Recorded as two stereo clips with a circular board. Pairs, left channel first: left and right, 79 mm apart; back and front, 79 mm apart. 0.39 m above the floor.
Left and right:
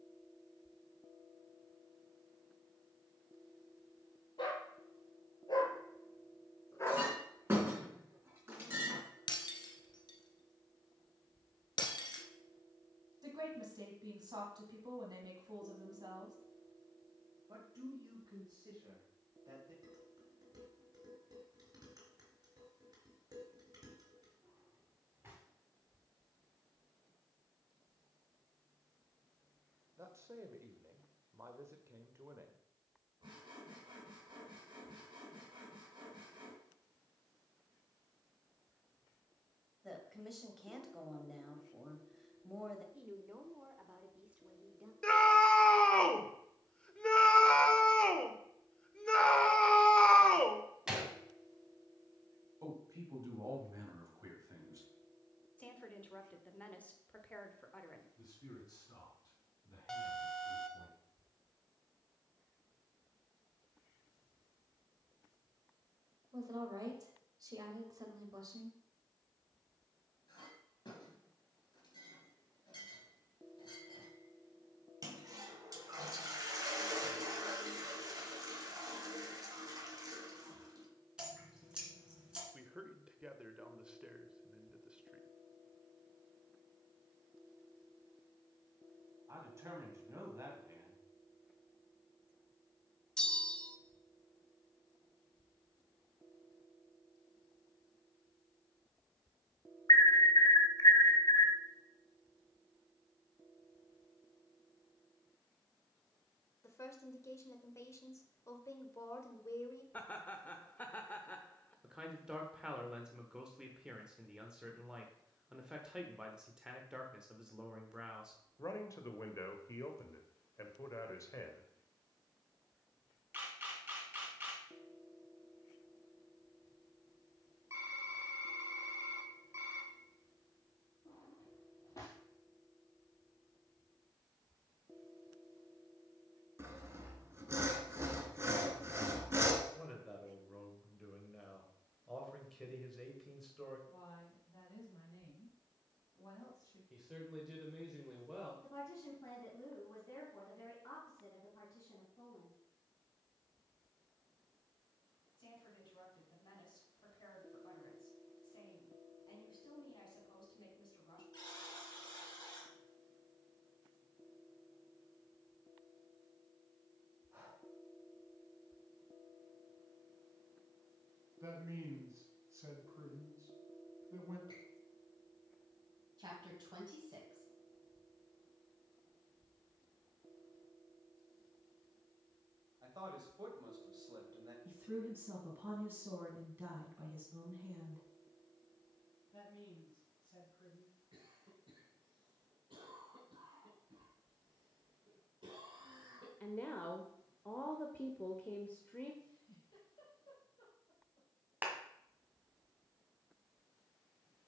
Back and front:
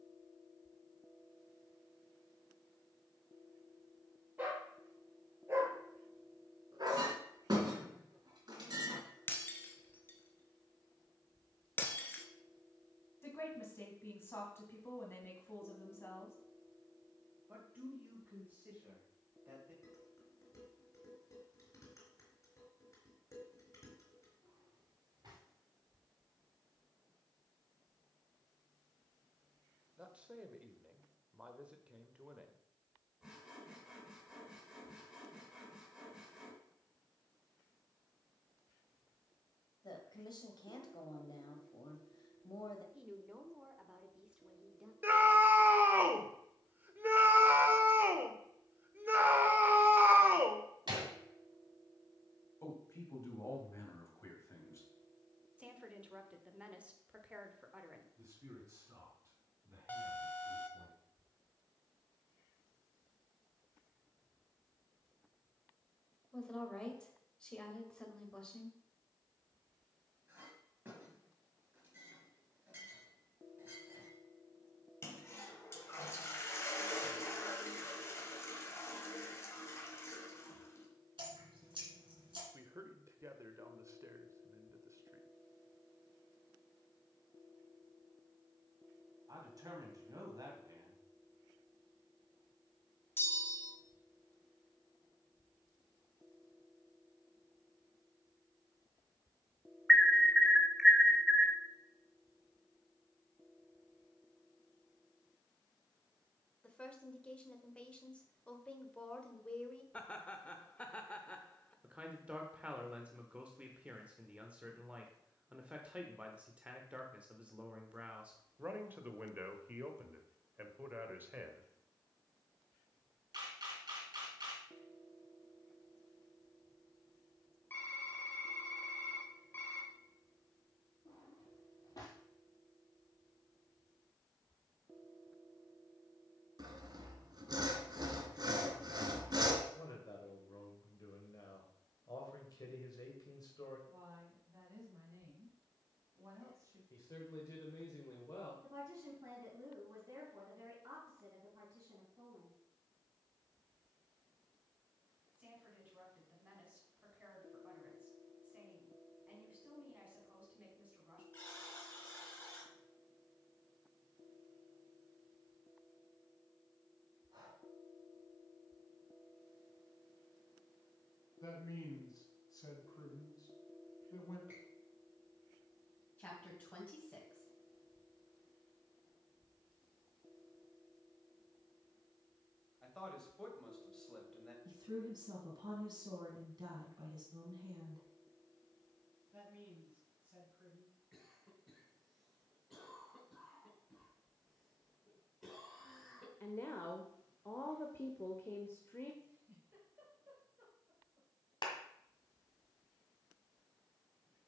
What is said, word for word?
It's a great mistake being soft to people when they make fools of themselves. But do you consider that they... That same evening, my visit came to an end. The commission can't go on now for more than... He knew no more about a beast when he done... No! No! No! Oh, people do all manner of queer things. Stanford interrupted the menace, prepared for utterance. The spirit stopped. The hand was pointed. Was it all right? She added, suddenly blushing. We hurried together down the stairs and into the street. I determined to know that man. The first indication of impatience, of being bored and weary. A kind of dark pallor lent him a ghostly appearance in the uncertain light, an effect heightened by the satanic darkness of his lowering brows. Running to the window, he opened it and put out his head. What is that old rogue doing now? Offering Kitty his eighteenth story... Why, that is my name. What else should... He certainly did amazingly well. The partition planned at Lou was therefore the very opposite of the partition of Poland. Stanford interrupted the menace, prepared for utterance, saying, "And you still mean, I suppose, to make Mister Rush..." That means, said Prudence, that when... Chapter twenty-six. I thought his foot must have slipped and that... He threw himself upon his sword and died by his own hand. That means, said Prudence... And now, all the people came streaming...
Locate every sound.
4.4 s a dog barking: 70° left, 3.5 m; by 7.1 s 25° left, 1.5 m
6.9 s a clink: 30° right, 3 m
9.3 s breaking glass: 115° left, 1.2 m
13.2 s a woman speaking: 120° right, 2.5 m
17.5 s a man speaking: 60° right, 2.5 m
19.8 s dishes clattering: 130° right, 4 m
24.4 s a drawer: 30° right, 4 m
30.0 s a man speaking: 65° right, 1.1 m
33.2 s sawing: 80° right, 3 m
39.8 s a woman speaking: straight behind, 1.8 m
42.9 s a woman speaking: 50° right, 0.9 m
45.0 s a scream: 25° left, 1.0 m
50.9 s a gunshot: 10° right, 2 m
52.6 s a man speaking: 130° right, 2.5 m
55.6 s a woman speaking: 50° left, 1.1 m
58.2 s a man speaking: 50° left, 4.5 m
59.9 s an alarm: 160° left, 0.9 m
66.3 s a woman speaking: 105° right, 1.8 m
70.3 s a clink: 65° left, 4 m
75.0 s a toilet flushing: 125° right, 1.4 m
81.2 s dripping: 10° right, 2.5 m
82.5 s a man speaking: 20° right, 0.9 m
89.3 s a man speaking: 40° right, 2.5 m
93.2 s a bell: 160° left, 0.6 m
99.9 s an alarm: 90° left, 1.1 m
106.6 s a woman speaking: 115° left, 1.3 m
109.9 s laughter: 130° left, 0.9 m
111.8 s a man speaking: 35° right, 1.1 m
118.6 s a man speaking: 60° left, 1.2 m
123.3 s a camera shutter: 25° right, 3 m
127.7 s typing on a keyboard: 125° right, 1.7 m
131.1 s a drawer: 140° left, 4 m
136.6 s sawing: 35° right, 1.2 m
139.7 s a man speaking: 175° left, 1.9 m
143.9 s a woman speaking: 50° left, 3 m
146.9 s a man speaking: 175° right, 1.3 m
148.6 s a woman speaking: 50° left, 4 m
155.4 s a woman speaking: 75° left, 4 m
161.3 s a buzzer: 120° left, 4 m
167.3 s breathing: 30° right, 3 m
171.4 s a man speaking: 140° right, 2.5 m
174.5 s a squeak: 65° left, 3.5 m
176.2 s a woman speaking: 115° right, 2 m
182.8 s a man speaking: 100° right, 2.5 m
184.7 s a woman speaking: 25° right, 3 m
189.3 s a man speaking: 70° left, 4 m
191.1 s a cough: 95° right, 2.5 m
196.4 s a woman speaking: 145° left, 0.9 m
199.2 s a giggle: 65° left, 4 m
201.6 s a clap: 160° right, 1.8 m